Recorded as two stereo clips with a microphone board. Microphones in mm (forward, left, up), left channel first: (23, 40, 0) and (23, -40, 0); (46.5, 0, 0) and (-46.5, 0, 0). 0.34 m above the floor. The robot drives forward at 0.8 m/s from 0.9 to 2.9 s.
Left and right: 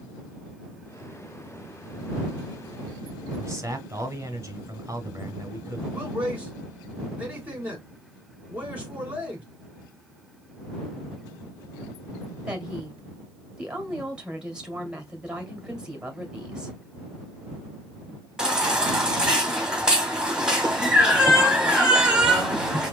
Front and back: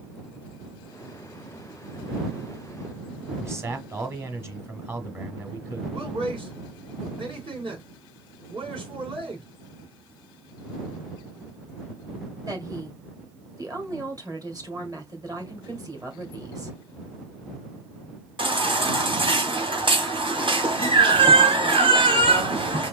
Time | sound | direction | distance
3.4 | a man speaking | 130° right | 1.4 m
5.9 | a man speaking | 160° right | 3.5 m
12.5 | a woman speaking | 165° right | 1.8 m
18.4 | a baby crying | 170° right | 1.4 m